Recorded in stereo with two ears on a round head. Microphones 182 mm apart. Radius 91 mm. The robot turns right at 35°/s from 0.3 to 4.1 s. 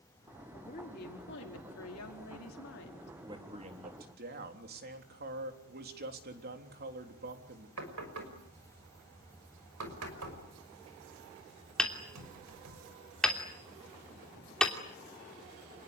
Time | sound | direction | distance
0.5 | a woman speaking | 35° left | 4.5 m
3.2 | a man speaking | 160° right | 3.5 m
7.8 | knocking | 85° right | 6 m
11.8 | hammering | 5° left (ahead or behind) | 3 m